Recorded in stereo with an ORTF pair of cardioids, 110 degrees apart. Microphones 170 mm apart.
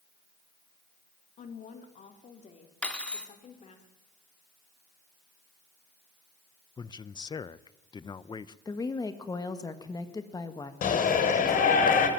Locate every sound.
1.4 s a woman speaking: 45° left, 2.5 m; by 3.8 s 40° left, 4 m
2.8 s cutlery clinking: 5° left, 2 m
6.8 s a man speaking: 25° left, 0.8 m
8.7 s a woman speaking: 20° left, 2 m
10.8 s a shout: 50° left, 4.5 m